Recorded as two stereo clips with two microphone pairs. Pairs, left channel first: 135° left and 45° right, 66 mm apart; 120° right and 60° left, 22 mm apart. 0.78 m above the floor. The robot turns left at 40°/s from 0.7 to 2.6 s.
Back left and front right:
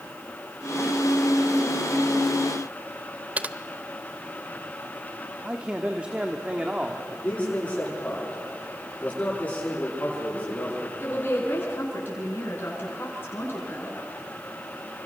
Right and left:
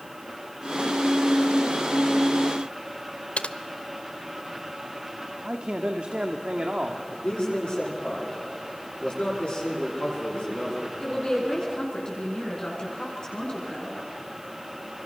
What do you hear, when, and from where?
3.4 s typing on a keyboard: 105° right, 0.8 m
5.4 s a man speaking: 25° left, 1.6 m
7.1 s a man speaking: 160° right, 9.5 m
11.0 s a woman speaking: 170° right, 8.5 m